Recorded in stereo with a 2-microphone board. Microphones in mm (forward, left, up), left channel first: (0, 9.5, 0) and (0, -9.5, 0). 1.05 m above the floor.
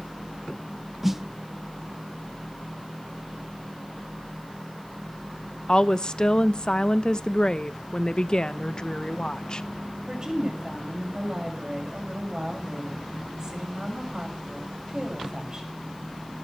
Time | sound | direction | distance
1.0 | a snare drum | 10° right (ahead or behind) | 0.6 m
5.7 | a woman speaking | 40° left (ahead or behind) | 0.7 m
10.1 | a woman speaking | 35° right (ahead or behind) | 5.5 m